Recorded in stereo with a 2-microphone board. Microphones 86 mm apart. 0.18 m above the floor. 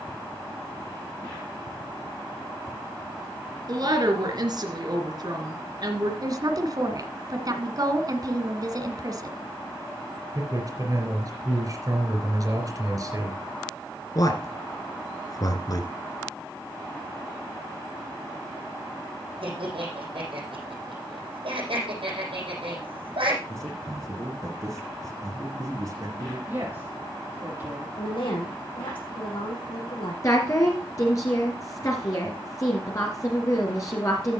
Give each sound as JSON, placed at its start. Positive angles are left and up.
{"t": 3.7, "sound": "a woman speaking", "side_deg": -50, "distance_m": 3.0}
{"t": 6.2, "sound": "a woman speaking", "side_deg": -45, "distance_m": 1.6}
{"t": 10.3, "sound": "a man speaking", "side_deg": -40, "distance_m": 3.5}
{"t": 14.2, "sound": "a man speaking", "side_deg": 45, "distance_m": 2.0}
{"t": 19.4, "sound": "laughter", "side_deg": -80, "distance_m": 7.0}
{"t": 23.5, "sound": "a man speaking", "side_deg": -45, "distance_m": 2.5}
{"t": 26.5, "sound": "a woman speaking", "side_deg": -30, "distance_m": 5.0}
{"t": 28.0, "sound": "a woman speaking", "side_deg": 70, "distance_m": 7.0}
{"t": 30.2, "sound": "a woman speaking", "side_deg": 40, "distance_m": 2.5}